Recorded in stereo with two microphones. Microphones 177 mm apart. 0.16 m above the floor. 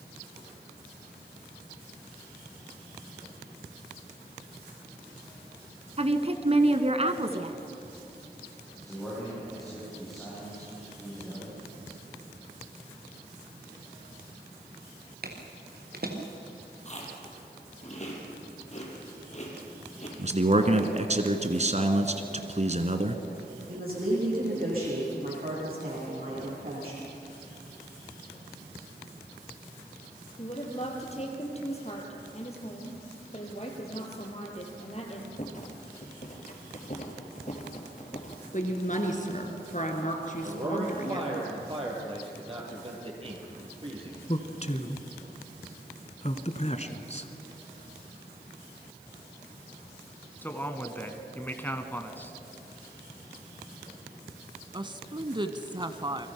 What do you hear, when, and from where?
6.0 s a woman speaking: 35° right (ahead or behind), 1.4 m
8.8 s a man speaking: centre (ahead or behind), 9.5 m
15.2 s footsteps: 60° right (ahead or behind), 4 m
16.9 s chewing: 40° left (ahead or behind), 4.5 m
20.2 s a man speaking: 40° right (ahead or behind), 1.6 m
23.7 s a woman speaking: 55° right (ahead or behind), 10 m
30.4 s a woman speaking: 35° left (ahead or behind), 4 m
35.4 s a rattle: 45° left (ahead or behind), 2.5 m
38.5 s a woman speaking: 45° left (ahead or behind), 2.5 m
40.4 s a man speaking: 30° right (ahead or behind), 5 m
44.3 s a man speaking: 40° left (ahead or behind), 1.5 m
50.4 s a man speaking: 10° left (ahead or behind), 1.5 m
54.7 s a woman speaking: 25° right (ahead or behind), 1.1 m